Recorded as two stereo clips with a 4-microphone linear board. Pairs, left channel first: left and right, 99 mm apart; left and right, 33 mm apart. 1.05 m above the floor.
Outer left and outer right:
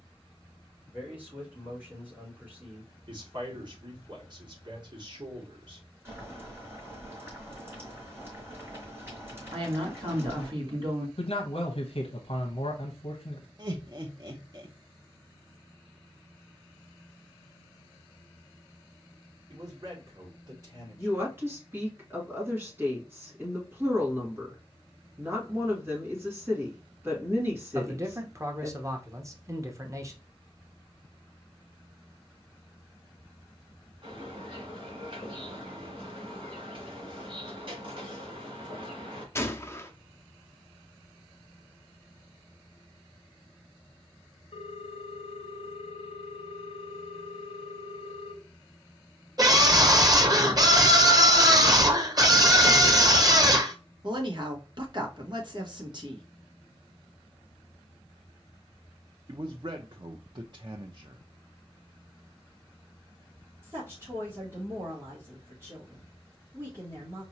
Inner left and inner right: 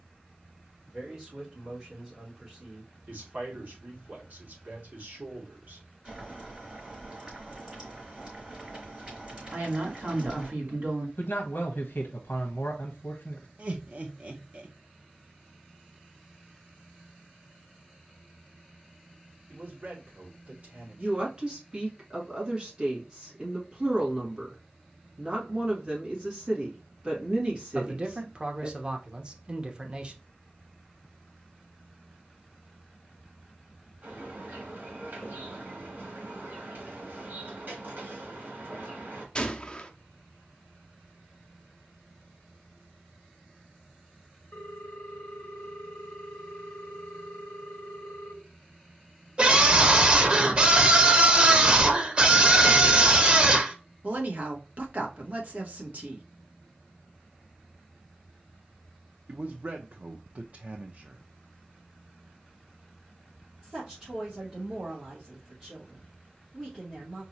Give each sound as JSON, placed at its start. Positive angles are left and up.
{"t": 0.9, "sound": "a man speaking", "side_deg": -15, "distance_m": 3.0}
{"t": 3.1, "sound": "a man speaking", "side_deg": -50, "distance_m": 1.9}
{"t": 6.0, "sound": "boiling", "side_deg": -25, "distance_m": 3.5}
{"t": 9.5, "sound": "a woman speaking", "side_deg": -50, "distance_m": 2.5}
{"t": 11.2, "sound": "a man speaking", "side_deg": 70, "distance_m": 1.0}
{"t": 13.6, "sound": "laughter", "side_deg": -40, "distance_m": 0.6}
{"t": 19.5, "sound": "a man speaking", "side_deg": -35, "distance_m": 2.5}
{"t": 21.0, "sound": "a woman speaking", "side_deg": -20, "distance_m": 2.0}
{"t": 27.7, "sound": "a man speaking", "side_deg": -30, "distance_m": 0.9}
{"t": 34.0, "sound": "a bird", "side_deg": -55, "distance_m": 2.0}
{"t": 39.4, "sound": "a gunshot", "side_deg": 25, "distance_m": 0.5}
{"t": 44.5, "sound": "a ringtone", "side_deg": 80, "distance_m": 1.1}
{"t": 49.4, "sound": "a scream", "side_deg": -35, "distance_m": 0.9}
{"t": 54.0, "sound": "a woman speaking", "side_deg": -45, "distance_m": 1.3}
{"t": 59.3, "sound": "a man speaking", "side_deg": -45, "distance_m": 0.5}
{"t": 63.6, "sound": "a woman speaking", "side_deg": -20, "distance_m": 2.5}